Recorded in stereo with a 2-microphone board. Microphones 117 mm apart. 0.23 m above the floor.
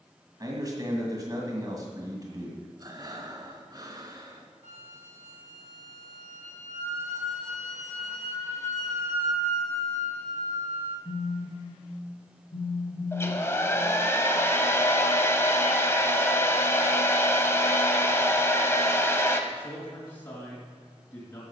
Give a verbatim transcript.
I understand that there's nothing else for you to do.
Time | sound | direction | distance
0.4 | a man speaking | 35° right (ahead or behind) | 1.8 m
2.8 | breathing | 35° right (ahead or behind) | 1.2 m
4.6 | a flute | 85° right | 4 m
11.1 | a phone buzzing | 60° left (ahead or behind) | 2 m
13.1 | a hair dryer | 20° left (ahead or behind) | 1.0 m
19.5 | a man speaking | 35° left (ahead or behind) | 2.0 m